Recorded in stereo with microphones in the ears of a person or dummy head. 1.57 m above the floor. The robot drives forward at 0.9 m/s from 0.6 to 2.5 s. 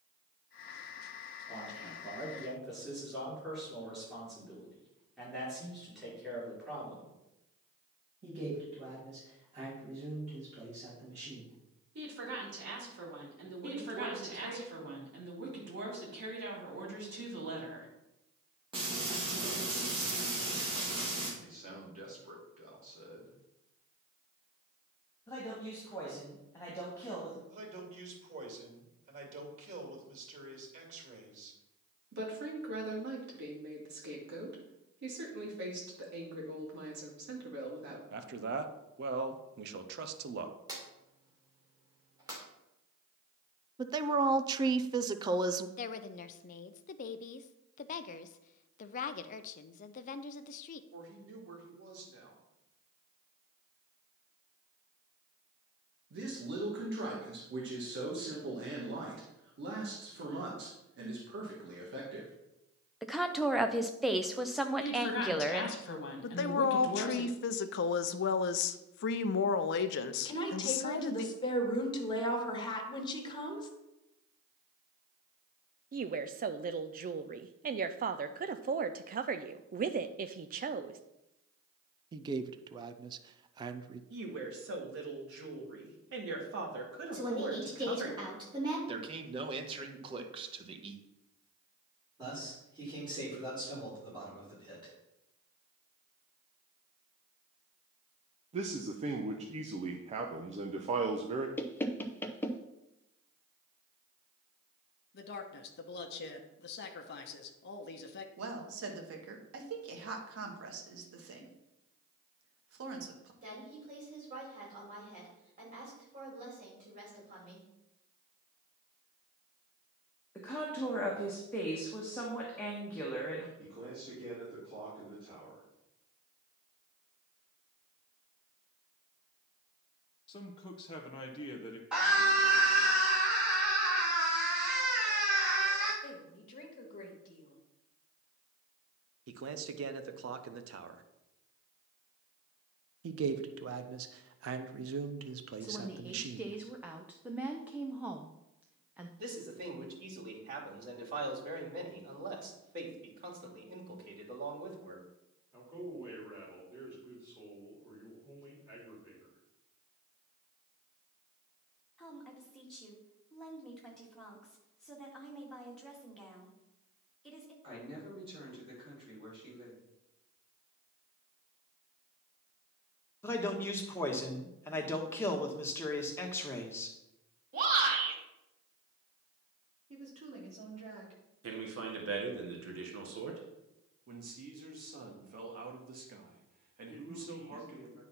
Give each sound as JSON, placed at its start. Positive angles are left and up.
{"t": 1.5, "sound": "a man speaking", "side_deg": 0, "distance_m": 4.5}
{"t": 8.2, "sound": "a man speaking", "side_deg": -30, "distance_m": 3.5}
{"t": 11.9, "sound": "a woman speaking", "side_deg": -60, "distance_m": 2.5}
{"t": 13.6, "sound": "a woman speaking", "side_deg": -55, "distance_m": 3.5}
{"t": 18.7, "sound": "frying", "side_deg": -25, "distance_m": 2.5}
{"t": 21.4, "sound": "a man speaking", "side_deg": -35, "distance_m": 3.0}
{"t": 25.3, "sound": "a man speaking", "side_deg": 20, "distance_m": 2.0}
{"t": 27.5, "sound": "a man speaking", "side_deg": -50, "distance_m": 2.5}
{"t": 32.1, "sound": "a woman speaking", "side_deg": -55, "distance_m": 2.5}
{"t": 38.1, "sound": "a man speaking", "side_deg": -65, "distance_m": 0.9}
{"t": 40.7, "sound": "a drawer", "side_deg": -15, "distance_m": 2.0}
{"t": 43.8, "sound": "a woman speaking", "side_deg": -25, "distance_m": 0.5}
{"t": 45.8, "sound": "a woman speaking", "side_deg": 45, "distance_m": 0.6}
{"t": 50.9, "sound": "a woman speaking", "side_deg": -80, "distance_m": 2.0}
{"t": 56.1, "sound": "a man speaking", "side_deg": -60, "distance_m": 1.6}
{"t": 63.0, "sound": "a woman speaking", "side_deg": 0, "distance_m": 0.6}
{"t": 64.8, "sound": "a woman speaking", "side_deg": 70, "distance_m": 1.3}
{"t": 66.2, "sound": "a woman speaking", "side_deg": 70, "distance_m": 0.6}
{"t": 70.2, "sound": "a woman speaking", "side_deg": 25, "distance_m": 1.5}
{"t": 75.9, "sound": "a woman speaking", "side_deg": -40, "distance_m": 0.6}
{"t": 82.1, "sound": "a man speaking", "side_deg": -25, "distance_m": 0.5}
{"t": 84.1, "sound": "a woman speaking", "side_deg": -65, "distance_m": 1.9}
{"t": 87.1, "sound": "a woman speaking", "side_deg": -20, "distance_m": 3.0}
{"t": 88.9, "sound": "a man speaking", "side_deg": -35, "distance_m": 1.2}
{"t": 92.2, "sound": "a man speaking", "side_deg": -20, "distance_m": 5.5}
{"t": 98.5, "sound": "a man speaking", "side_deg": -30, "distance_m": 0.7}
{"t": 101.6, "sound": "knocking", "side_deg": 10, "distance_m": 0.7}
{"t": 105.1, "sound": "a man speaking", "side_deg": 65, "distance_m": 0.9}
{"t": 108.4, "sound": "a woman speaking", "side_deg": -70, "distance_m": 1.6}
{"t": 113.4, "sound": "a woman speaking", "side_deg": -40, "distance_m": 4.5}
{"t": 120.3, "sound": "a woman speaking", "side_deg": 15, "distance_m": 1.4}
{"t": 123.6, "sound": "a man speaking", "side_deg": -20, "distance_m": 3.5}
{"t": 130.3, "sound": "a man speaking", "side_deg": 25, "distance_m": 0.8}
{"t": 131.9, "sound": "a scream", "side_deg": 0, "distance_m": 2.5}
{"t": 136.0, "sound": "a woman speaking", "side_deg": 50, "distance_m": 1.6}
{"t": 139.3, "sound": "a man speaking", "side_deg": -85, "distance_m": 0.8}
{"t": 143.0, "sound": "a man speaking", "side_deg": -85, "distance_m": 0.7}
{"t": 145.6, "sound": "a woman speaking", "side_deg": -5, "distance_m": 0.6}
{"t": 149.2, "sound": "a man speaking", "side_deg": -55, "distance_m": 2.5}
{"t": 155.5, "sound": "a man speaking", "side_deg": -5, "distance_m": 4.0}
{"t": 162.0, "sound": "a woman speaking", "side_deg": 5, "distance_m": 2.0}
{"t": 167.6, "sound": "a man speaking", "side_deg": -25, "distance_m": 5.0}
{"t": 173.2, "sound": "a man speaking", "side_deg": 15, "distance_m": 1.3}
{"t": 177.5, "sound": "a shout", "side_deg": -55, "distance_m": 2.5}
{"t": 179.9, "sound": "a woman speaking", "side_deg": -30, "distance_m": 3.0}
{"t": 181.4, "sound": "a man speaking", "side_deg": -80, "distance_m": 1.6}
{"t": 184.1, "sound": "a man speaking", "side_deg": -45, "distance_m": 1.6}
{"t": 186.9, "sound": "a man speaking", "side_deg": -5, "distance_m": 2.5}